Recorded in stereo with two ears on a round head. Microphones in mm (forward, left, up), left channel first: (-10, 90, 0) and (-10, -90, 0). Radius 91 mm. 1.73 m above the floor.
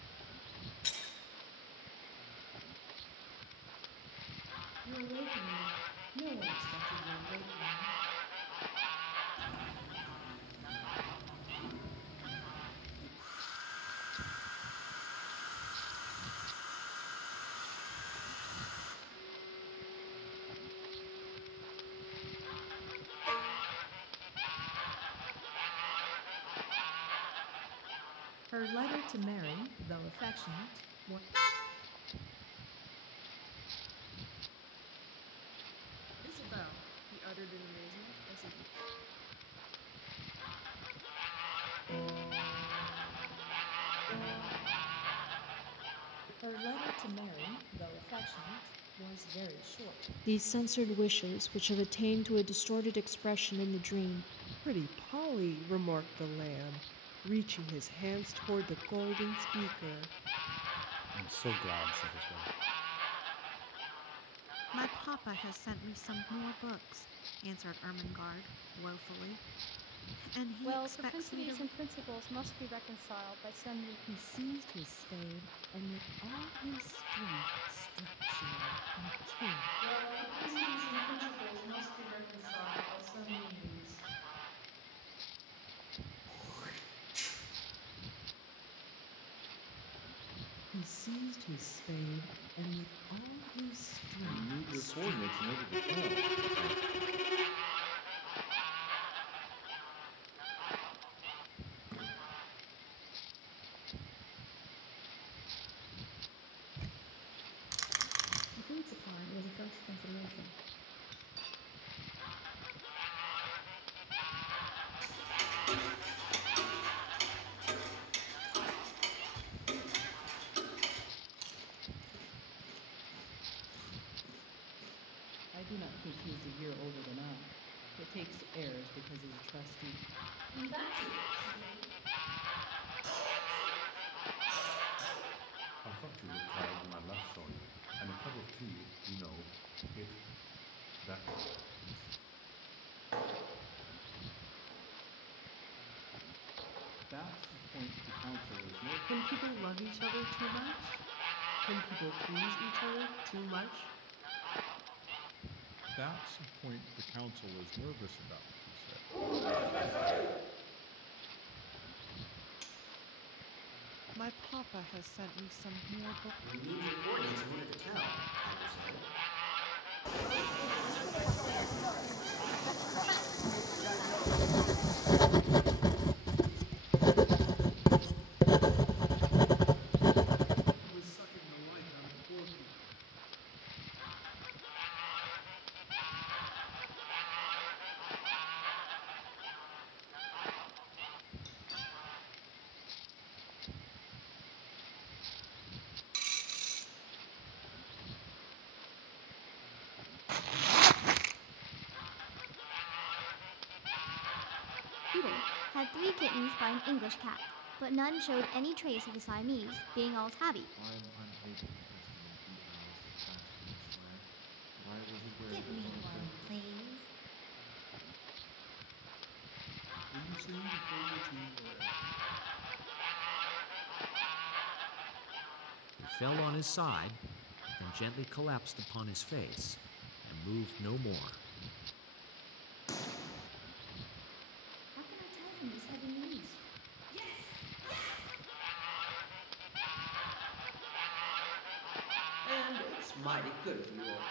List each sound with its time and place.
0.8 s breaking glass: 70° left (ahead or behind), 6 m
4.9 s a woman speaking: 35° right (ahead or behind), 3 m
9.4 s a sliding door: 30° left (ahead or behind), 7 m
13.2 s a hair dryer: 70° left (ahead or behind), 3.5 m
19.1 s a violin: 70° left (ahead or behind), 2.5 m
23.2 s a violin: 10° left (ahead or behind), 2.5 m
28.5 s a woman speaking: 75° right (ahead or behind), 1.1 m
31.3 s a car horn: 65° left (ahead or behind), 3 m
36.2 s a woman speaking: 55° right (ahead or behind), 1.6 m
38.7 s a violin: 80° right, 8.5 m
41.9 s a piano: 35° left (ahead or behind), 2.5 m
46.4 s a woman speaking: 30° left (ahead or behind), 2 m
50.3 s a woman speaking: 35° left (ahead or behind), 0.5 m
54.6 s a woman speaking: 40° right (ahead or behind), 0.6 m
61.1 s a man speaking: 10° right (ahead or behind), 0.8 m
64.7 s a woman speaking: 70° left (ahead or behind), 0.5 m
70.6 s a woman speaking: 20° right (ahead or behind), 0.8 m
74.1 s a woman speaking: 5° left (ahead or behind), 0.6 m
79.8 s a woman speaking: 70° right (ahead or behind), 9 m
86.3 s throat clearing: centre (ahead or behind), 3.5 m
90.7 s a woman speaking: 60° left (ahead or behind), 1.8 m
94.2 s a man speaking: 20° left (ahead or behind), 1.7 m
95.7 s a violin: 40° left (ahead or behind), 1.1 m
101.9 s a thud: 10° right (ahead or behind), 7 m
106.8 s ticking: 15° right (ahead or behind), 1.3 m
108.6 s a woman speaking: 45° left (ahead or behind), 1.4 m
111.1 s cutlery clinking: 60° right (ahead or behind), 2.5 m
115.0 s ticking: 35° right (ahead or behind), 2.5 m
121.3 s chewing: 30° right (ahead or behind), 2.5 m
125.5 s a woman speaking: 35° right (ahead or behind), 2.5 m
130.5 s a woman speaking: 30° right (ahead or behind), 9.5 m
133.0 s a cough: 50° right (ahead or behind), 8.5 m
135.8 s a man speaking: 10° left (ahead or behind), 3 m
141.3 s a clink: 60° right (ahead or behind), 7.5 m
147.1 s a man speaking: 5° right (ahead or behind), 3 m
149.1 s a woman speaking: 85° right, 1.6 m
156.0 s a man speaking: 50° right (ahead or behind), 1.1 m
159.1 s a shout: 10° left (ahead or behind), 6 m
162.6 s a crack: 5° right (ahead or behind), 4.5 m
164.2 s a woman speaking: 30° right (ahead or behind), 0.5 m
166.4 s a man speaking: 80° right, 5.5 m
170.1 s frying: 20° left (ahead or behind), 0.9 m
174.3 s writing: 20° left (ahead or behind), 0.6 m
180.8 s a man speaking: 80° left, 3.5 m
191.4 s cutlery clinking: 20° left (ahead or behind), 2 m
196.1 s a dropped coin: 45° right (ahead or behind), 1.3 m
200.3 s a zipper: 50° right (ahead or behind), 0.5 m
205.1 s a woman speaking: 70° right (ahead or behind), 0.7 m
210.8 s a man speaking: 65° right (ahead or behind), 2.5 m
215.5 s a woman speaking: 45° right (ahead or behind), 3 m
220.1 s a man speaking: 60° left (ahead or behind), 2.0 m
226.0 s a man speaking: 75° left (ahead or behind), 0.7 m
232.9 s a pop: 15° left (ahead or behind), 1.0 m
235.0 s a woman speaking: 55° right (ahead or behind), 3 m
237.1 s a shout: 50° right (ahead or behind), 4.5 m
242.4 s a woman speaking: 35° right (ahead or behind), 4.5 m